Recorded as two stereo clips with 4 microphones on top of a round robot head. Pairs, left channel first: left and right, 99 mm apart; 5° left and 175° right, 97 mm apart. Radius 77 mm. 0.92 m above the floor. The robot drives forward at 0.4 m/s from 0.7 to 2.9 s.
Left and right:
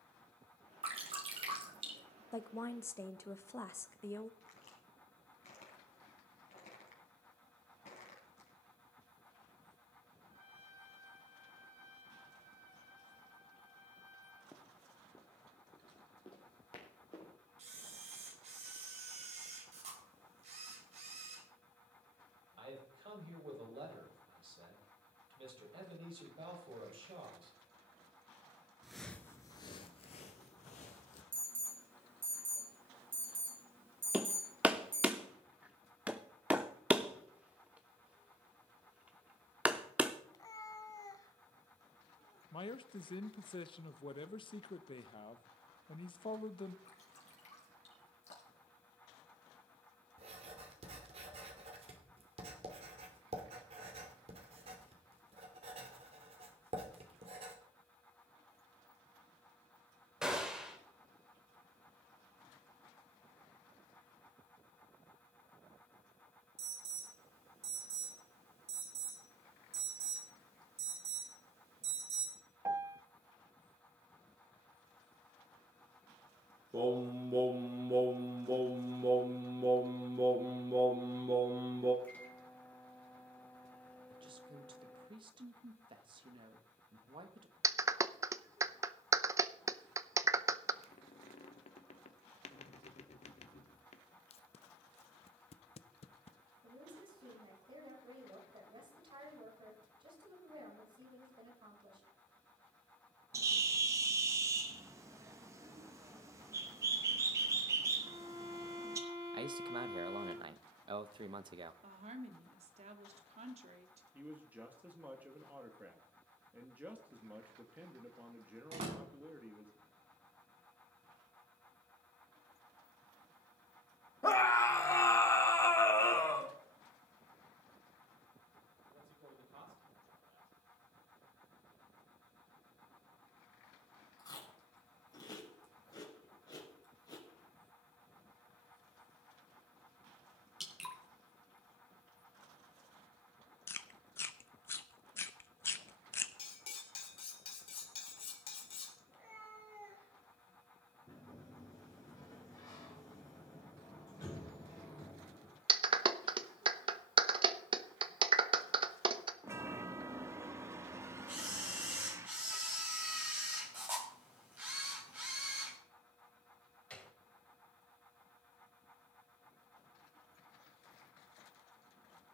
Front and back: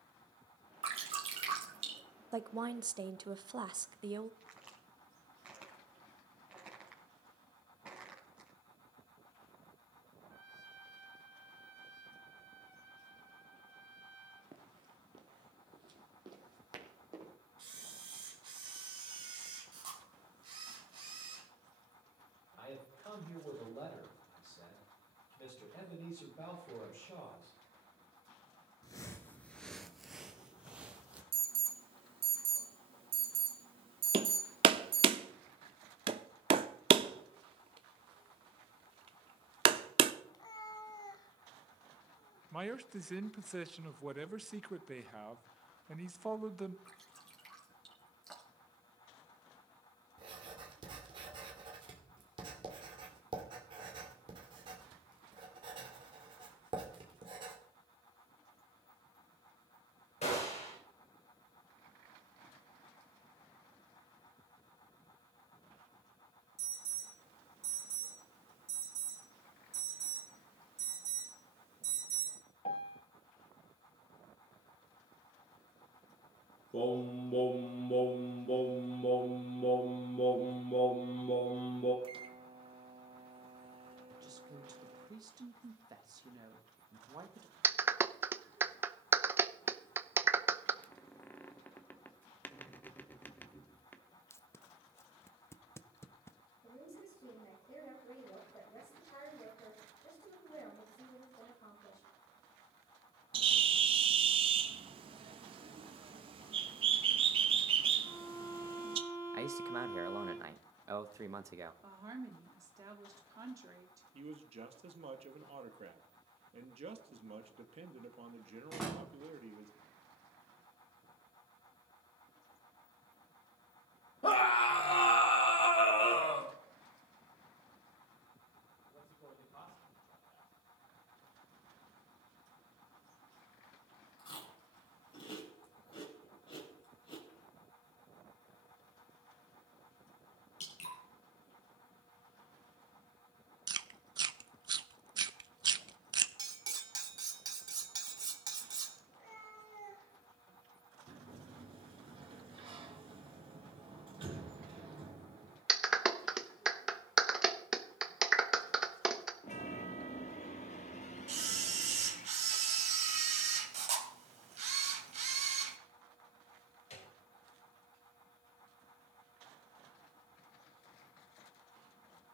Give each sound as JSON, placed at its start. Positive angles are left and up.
{"t": 0.8, "sound": "dripping", "azimuth_deg": -130, "distance_m": 2.5}
{"t": 2.3, "sound": "a woman speaking", "azimuth_deg": 140, "distance_m": 0.7}
{"t": 4.4, "sound": "a crack", "azimuth_deg": 110, "distance_m": 3.5}
{"t": 10.3, "sound": "a trumpet", "azimuth_deg": 120, "distance_m": 4.0}
{"t": 14.5, "sound": "running footsteps", "azimuth_deg": -170, "distance_m": 1.1}
{"t": 17.6, "sound": "a camera shutter", "azimuth_deg": -120, "distance_m": 3.0}
{"t": 22.6, "sound": "a man speaking", "azimuth_deg": -60, "distance_m": 5.5}
{"t": 28.8, "sound": "footsteps", "azimuth_deg": -10, "distance_m": 0.9}
{"t": 31.3, "sound": "an alarm", "azimuth_deg": -160, "distance_m": 2.5}
{"t": 34.1, "sound": "hammering", "azimuth_deg": -170, "distance_m": 0.5}
{"t": 40.3, "sound": "a cat meowing", "azimuth_deg": 45, "distance_m": 1.2}
{"t": 42.5, "sound": "a man speaking", "azimuth_deg": 100, "distance_m": 0.7}
{"t": 46.9, "sound": "dripping", "azimuth_deg": 90, "distance_m": 4.0}
{"t": 50.2, "sound": "writing", "azimuth_deg": -125, "distance_m": 2.5}
{"t": 60.2, "sound": "a gunshot", "azimuth_deg": -5, "distance_m": 4.0}
{"t": 66.6, "sound": "an alarm", "azimuth_deg": -110, "distance_m": 6.0}
{"t": 72.7, "sound": "a piano", "azimuth_deg": -25, "distance_m": 0.9}
{"t": 76.7, "sound": "singing", "azimuth_deg": -30, "distance_m": 3.0}
{"t": 82.0, "sound": "a microwave", "azimuth_deg": 165, "distance_m": 1.4}
{"t": 84.1, "sound": "a woman speaking", "azimuth_deg": -125, "distance_m": 1.3}
{"t": 87.6, "sound": "a clap", "azimuth_deg": -120, "distance_m": 0.7}
{"t": 90.8, "sound": "a squeak", "azimuth_deg": 80, "distance_m": 1.1}
{"t": 94.3, "sound": "tape being pulled", "azimuth_deg": 70, "distance_m": 0.6}
{"t": 96.6, "sound": "a woman speaking", "azimuth_deg": -55, "distance_m": 9.5}
{"t": 103.3, "sound": "a bird", "azimuth_deg": -150, "distance_m": 1.0}
{"t": 108.0, "sound": "a violin", "azimuth_deg": -55, "distance_m": 8.5}
{"t": 109.3, "sound": "a man speaking", "azimuth_deg": -120, "distance_m": 0.7}
{"t": 111.8, "sound": "a woman speaking", "azimuth_deg": -110, "distance_m": 1.6}
{"t": 114.1, "sound": "a man speaking", "azimuth_deg": -165, "distance_m": 1.2}
{"t": 118.7, "sound": "a door slam", "azimuth_deg": -80, "distance_m": 7.5}
{"t": 124.2, "sound": "a scream", "azimuth_deg": 30, "distance_m": 3.0}
{"t": 128.9, "sound": "a man speaking", "azimuth_deg": -65, "distance_m": 5.0}
{"t": 134.2, "sound": "chewing", "azimuth_deg": 40, "distance_m": 4.0}
{"t": 140.6, "sound": "dripping", "azimuth_deg": -5, "distance_m": 3.5}
{"t": 143.7, "sound": "chewing", "azimuth_deg": 155, "distance_m": 0.6}
{"t": 146.4, "sound": "cutlery clinking", "azimuth_deg": 135, "distance_m": 1.8}
{"t": 149.1, "sound": "a cat meowing", "azimuth_deg": -20, "distance_m": 4.0}
{"t": 151.1, "sound": "a sliding door", "azimuth_deg": 155, "distance_m": 2.0}
{"t": 155.7, "sound": "a clap", "azimuth_deg": -90, "distance_m": 0.9}
{"t": 159.4, "sound": "a chime", "azimuth_deg": -25, "distance_m": 0.7}
{"t": 161.3, "sound": "a camera shutter", "azimuth_deg": -170, "distance_m": 3.0}
{"t": 166.9, "sound": "a gunshot", "azimuth_deg": 10, "distance_m": 2.0}